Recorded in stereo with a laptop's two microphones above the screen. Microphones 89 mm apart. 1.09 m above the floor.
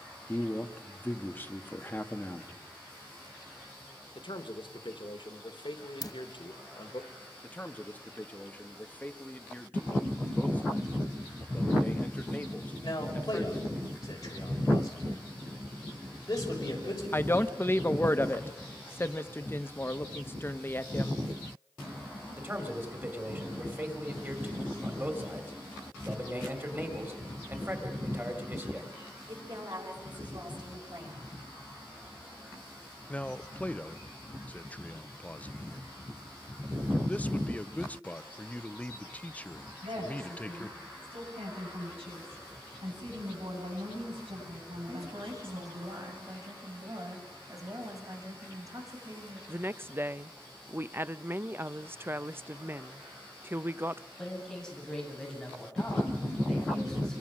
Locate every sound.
0.3 s a man speaking: 20° left (ahead or behind), 2.0 m
4.2 s a man speaking: 65° left (ahead or behind), 1.7 m
6.0 s a dropped coin: 45° left (ahead or behind), 1.1 m
7.4 s a man speaking: 20° left (ahead or behind), 1.8 m
12.8 s a man speaking: 40° left (ahead or behind), 6 m
17.1 s a woman speaking: 25° left (ahead or behind), 0.8 m
22.4 s a man speaking: 25° right (ahead or behind), 2.5 m
29.3 s a woman speaking: 55° right (ahead or behind), 6 m
33.1 s a man speaking: 15° left (ahead or behind), 0.7 m
39.8 s a woman speaking: 85° right, 9.5 m
44.9 s a woman speaking: 40° right (ahead or behind), 6.5 m
49.5 s a woman speaking: 25° right (ahead or behind), 0.6 m
54.2 s a man speaking: 5° left (ahead or behind), 8.5 m